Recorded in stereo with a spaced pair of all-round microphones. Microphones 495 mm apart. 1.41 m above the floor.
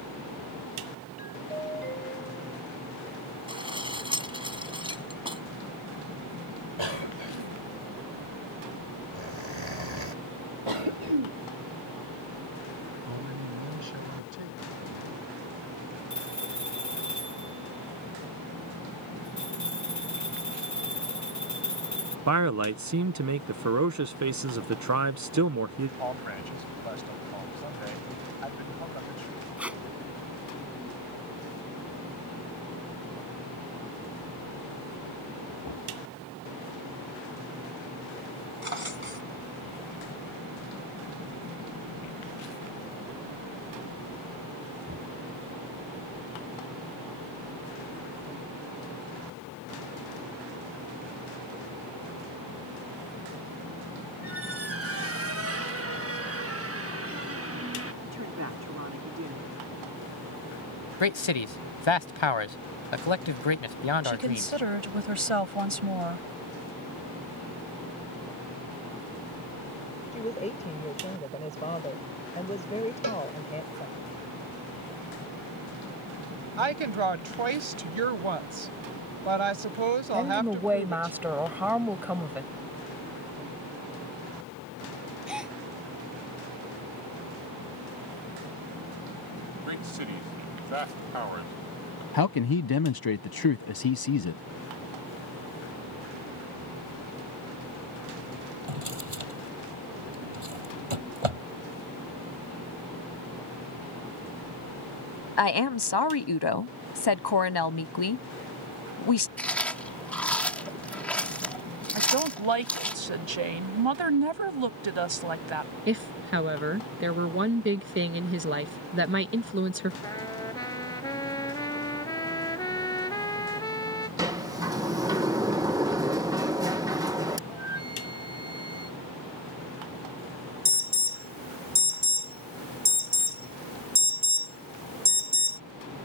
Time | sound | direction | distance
1.2 | a doorbell | 85° right | ?
3.5 | dishes clattering | 10° right (ahead or behind) | ?
6.8 | a cough | 60° right (ahead or behind) | ?
10.7 | a cough | 90° right | ?
13.1 | a man speaking | 55° right (ahead or behind) | ?
16.1 | a bell | 35° right (ahead or behind) | ?
22.3 | a man speaking | 35° right (ahead or behind) | ?
26.0 | a man speaking | 70° right (ahead or behind) | ?
29.6 | tape being pulled | centre (ahead or behind) | ?
35.6 | knocking | 55° left (ahead or behind) | ?
38.6 | a drawer | 80° right | ?
44.9 | knocking | 25° right (ahead or behind) | ?
54.2 | a squeak | 30° right (ahead or behind) | ?
58.0 | a man speaking | 30° right (ahead or behind) | ?
61.0 | a man speaking | 60° left (ahead or behind) | ?
64.0 | a woman speaking | 75° right (ahead or behind) | ?
70.1 | a woman speaking | 15° left (ahead or behind) | ?
73.0 | a cowbell | 60° right (ahead or behind) | ?
76.6 | a woman speaking | 65° right (ahead or behind) | ?
80.1 | a woman speaking | 5° right (ahead or behind) | ?
85.3 | a gasp | centre (ahead or behind) | ?
89.7 | a man speaking | 75° right (ahead or behind) | ?
92.1 | a man speaking | 50° left (ahead or behind) | ?
98.7 | a drawer | 80° right | ?
105.4 | a woman speaking | 50° left (ahead or behind) | ?
109.4 | chewing | 5° left (ahead or behind) | ?
112.0 | a woman speaking | 60° right (ahead or behind) | ?
115.9 | a woman speaking | 25° right (ahead or behind) | ?
120.0 | a trumpet | 10° left (ahead or behind) | ?
124.2 | a sliding door | 5° right (ahead or behind) | ?
127.5 | a flute | 85° right | ?
130.7 | an alarm | 65° right (ahead or behind) | ?